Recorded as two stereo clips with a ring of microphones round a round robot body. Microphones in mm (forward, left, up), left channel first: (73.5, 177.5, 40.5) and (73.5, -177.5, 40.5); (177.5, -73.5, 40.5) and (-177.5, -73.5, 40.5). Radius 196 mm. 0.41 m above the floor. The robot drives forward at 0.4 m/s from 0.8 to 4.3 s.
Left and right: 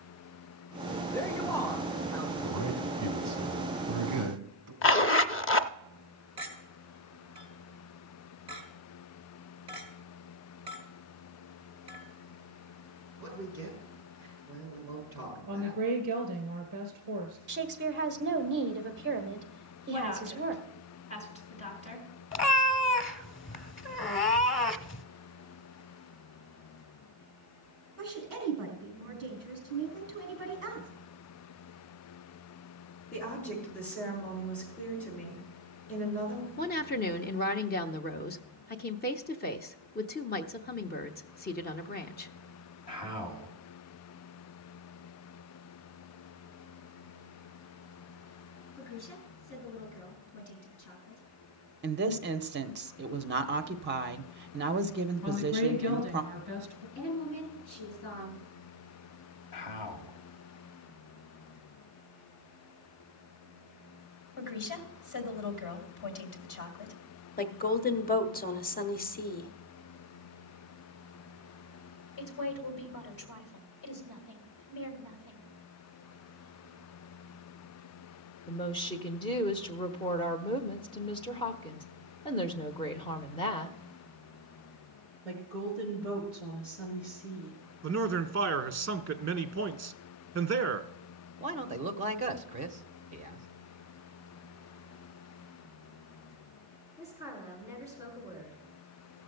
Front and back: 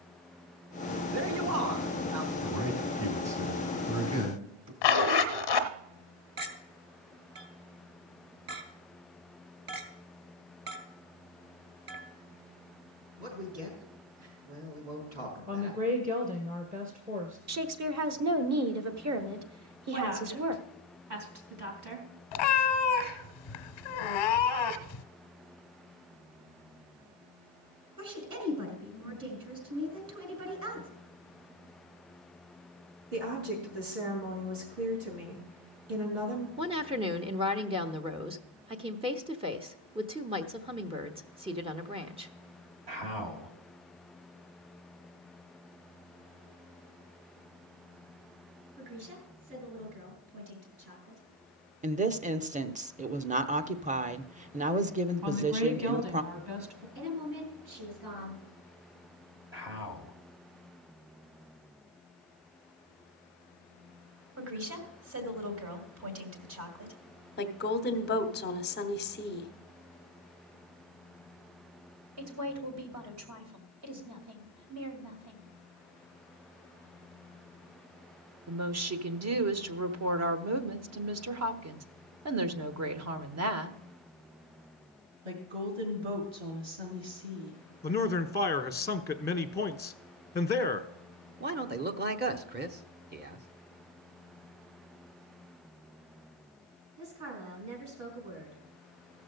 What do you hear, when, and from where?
1.1 s a man speaking: 165° left, 1.2 m; by 2.3 s 170° left, 1.6 m
2.4 s a man speaking: 130° right, 3.5 m; by 4.7 s 140° right, 4 m
4.8 s a zipper: 30° left, 0.6 m
6.4 s a clink: 165° right, 2.5 m
13.2 s a man speaking: 175° right, 6.5 m
15.5 s a woman speaking: 115° right, 1.7 m
17.5 s a woman speaking: 145° right, 1.2 m
19.9 s a woman speaking: 165° left, 4.5 m
22.3 s a cat meowing: 30° left, 0.9 m
28.0 s a woman speaking: 145° right, 4.5 m
33.1 s a woman speaking: 160° left, 6.5 m
36.6 s a woman speaking: 120° left, 0.9 m
42.9 s a man speaking: 160° left, 3 m
48.8 s a woman speaking: 135° left, 6 m
51.8 s a woman speaking: 125° right, 0.8 m
55.2 s a woman speaking: 130° right, 3.5 m
57.0 s a woman speaking: 140° left, 8 m
59.5 s a man speaking: 120° left, 2 m
64.4 s a woman speaking: 125° left, 2 m
67.4 s a woman speaking: 40° left, 1.1 m
72.2 s a woman speaking: 140° left, 2.5 m
78.5 s a woman speaking: 160° left, 1.0 m
85.2 s a woman speaking: 175° right, 5 m
87.8 s a man speaking: 75° right, 0.9 m
91.4 s a man speaking: 145° right, 0.9 m
97.0 s a woman speaking: 165° left, 5.5 m